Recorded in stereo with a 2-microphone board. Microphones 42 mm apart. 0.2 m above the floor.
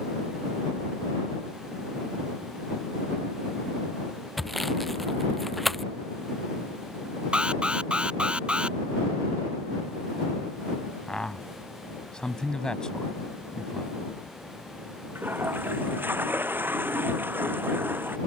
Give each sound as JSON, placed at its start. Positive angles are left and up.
{"t": 4.4, "sound": "sawing", "side_deg": 0}
{"t": 7.3, "sound": "an alarm", "side_deg": -25}
{"t": 11.1, "sound": "a man speaking", "side_deg": 15}
{"t": 15.2, "sound": "a toilet flushing", "side_deg": -50}